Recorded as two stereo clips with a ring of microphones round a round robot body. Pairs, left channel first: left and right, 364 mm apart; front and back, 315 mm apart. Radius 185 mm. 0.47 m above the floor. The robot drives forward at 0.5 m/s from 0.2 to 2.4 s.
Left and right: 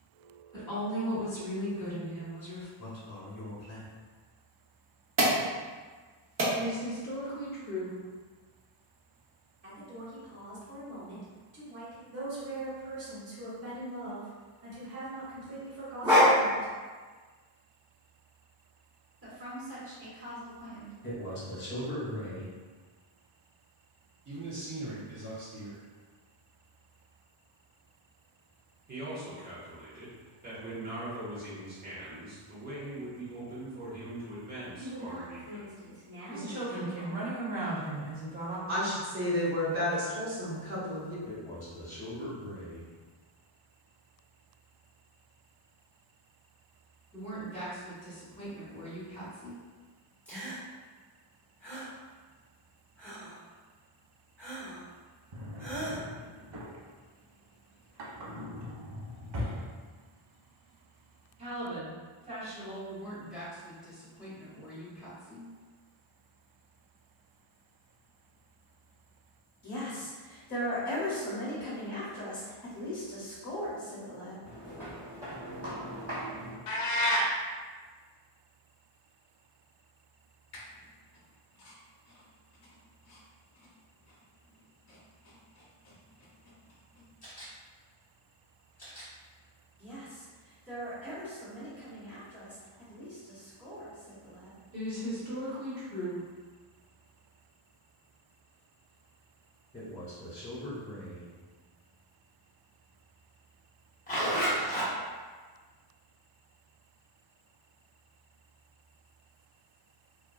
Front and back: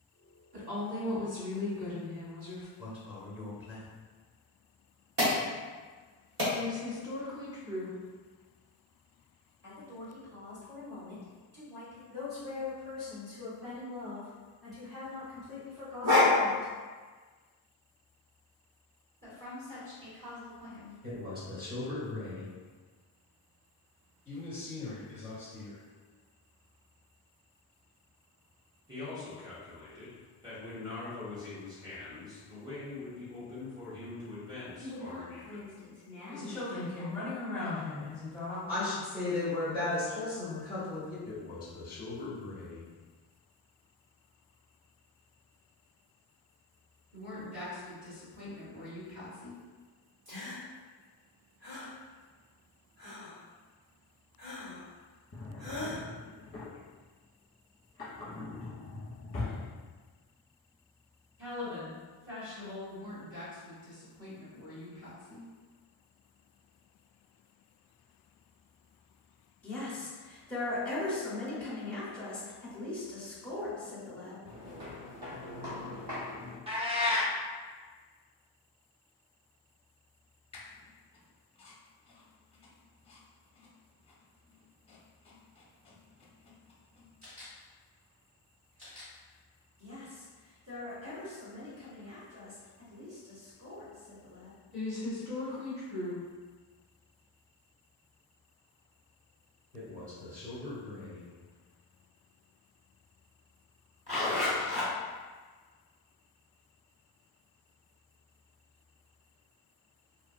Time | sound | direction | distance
0.5 | a woman speaking | 170° left | 1.5 m
2.8 | a man speaking | 110° left | 0.9 m
5.2 | an alarm | 140° right | 0.7 m
6.5 | a woman speaking | 115° left | 0.8 m
9.6 | a woman speaking | 140° right | 1.3 m
12.1 | a woman speaking | 90° right | 1.1 m
16.0 | a dog barking | 170° right | 2.0 m
19.2 | a woman speaking | 130° right | 1.6 m
21.0 | a man speaking | 135° left | 1.2 m
24.2 | a man speaking | 80° right | 1.7 m
28.9 | a man speaking | 115° right | 1.0 m
34.8 | a woman speaking | 105° right | 1.5 m
36.3 | a woman speaking | 85° right | 0.8 m
38.7 | a woman speaking | 130° right | 1.1 m
41.2 | a man speaking | 35° left | 0.8 m
47.1 | a woman speaking | 160° left | 1.9 m
50.2 | a gasp | 175° left | 1.8 m
55.3 | a drawer | 65° right | 0.8 m
61.4 | a woman speaking | 155° right | 1.4 m
62.9 | a woman speaking | straight behind | 1.1 m
69.6 | a woman speaking | 85° left | 1.1 m
74.5 | footsteps | 160° left | 0.9 m
76.7 | a cat meowing | 105° left | 0.7 m
80.5 | a squeak | 65° left | 0.7 m
87.2 | a camera shutter | 150° left | 1.7 m
89.8 | a woman speaking | 175° right | 1.3 m
94.7 | a woman speaking | 125° right | 1.3 m
99.7 | a man speaking | 140° left | 1.7 m
104.1 | a zipper | 135° left | 1.1 m